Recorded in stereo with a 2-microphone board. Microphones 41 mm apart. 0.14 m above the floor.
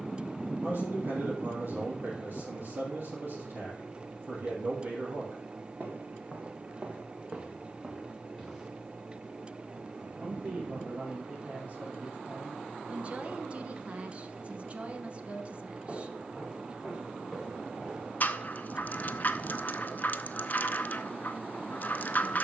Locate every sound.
0.6 s a man speaking: 60° right (ahead or behind), 4.5 m
5.8 s footsteps: 50° right (ahead or behind), 2 m; by 8.7 s centre (ahead or behind), 2.5 m
10.2 s a man speaking: 35° right (ahead or behind), 5 m
12.9 s a woman speaking: 35° right (ahead or behind), 1.2 m
15.9 s footsteps: 15° right (ahead or behind), 6.5 m; by 18.1 s 5° right (ahead or behind), 7 m
18.2 s a rattle: 40° left (ahead or behind), 0.7 m